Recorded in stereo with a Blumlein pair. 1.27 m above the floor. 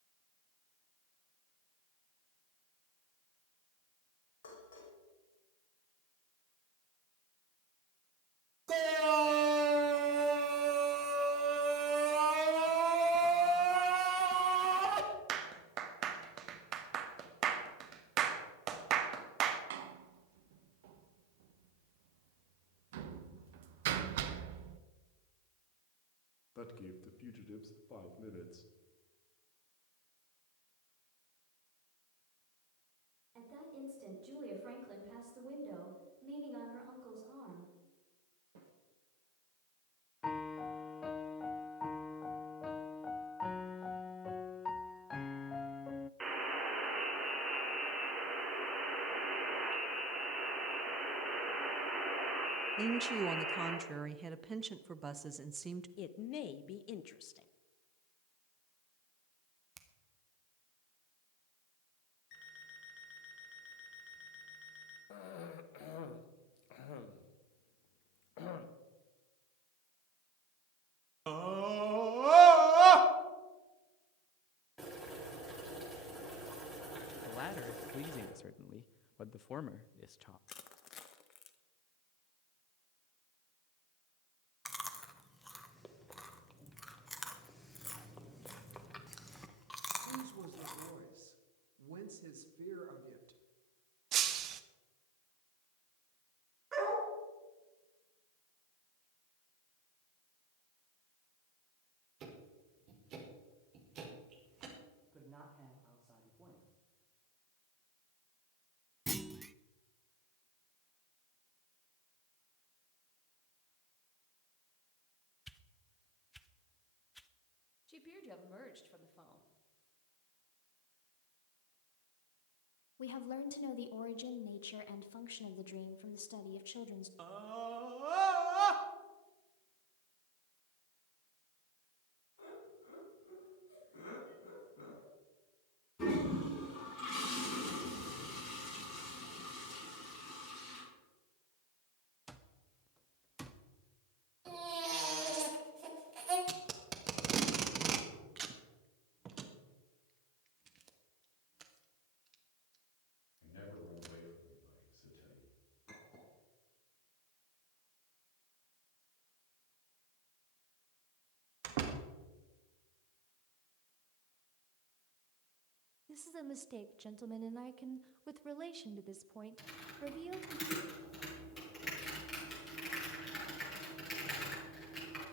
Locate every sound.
4.4 s dishes clattering: 60° left, 4.5 m
8.7 s a shout: 30° right, 2.5 m
15.3 s a clap: 35° right, 1.8 m
19.7 s a door slam: 55° right, 1.2 m
26.6 s a man speaking: 25° left, 3 m
33.4 s a woman speaking: 35° right, 5 m
38.5 s a snare drum: 60° right, 7.5 m
40.2 s a piano: 15° left, 0.5 m
46.2 s a buzzer: 5° right, 4 m
52.8 s a woman speaking: 15° right, 1.0 m
56.0 s a woman speaking: 35° left, 1.0 m
59.8 s a finger snap: 15° right, 1.7 m
62.3 s an alarm clock: 30° left, 3.5 m
65.1 s a cough: 45° left, 1.5 m
71.3 s a scream: 25° right, 2.5 m
74.8 s boiling: straight ahead, 7.5 m
77.3 s a man speaking: 30° left, 0.5 m
80.5 s crushing: 30° left, 1.2 m
84.7 s chewing: 5° left, 1.5 m
90.0 s a woman speaking: 65° right, 1.5 m
94.1 s breaking glass: 35° right, 1.1 m
96.7 s a dog barking: 20° right, 5 m
102.2 s ticking: 35° right, 5.5 m
105.0 s a man speaking: 15° right, 2.5 m
109.1 s a clunk: 10° right, 0.6 m
115.5 s a whoosh: straight ahead, 0.7 m
117.9 s a woman speaking: 10° left, 2.5 m
123.0 s a woman speaking: 60° left, 1.2 m
127.2 s a scream: 30° right, 2.5 m
132.4 s laughter: 60° left, 9.5 m
136.0 s a toilet flushing: 25° left, 10 m
142.3 s an alarm clock: 5° right, 1.3 m
144.4 s a baby crying: 30° right, 7.5 m
146.5 s tape being pulled: 25° right, 1.7 m
153.4 s a man speaking: 60° left, 9.5 m
155.9 s a clink: 25° left, 8 m
161.6 s a door slam: 55° right, 1.9 m
166.1 s a woman speaking: 20° right, 1.1 m
169.6 s typing on a keyboard: 15° left, 8 m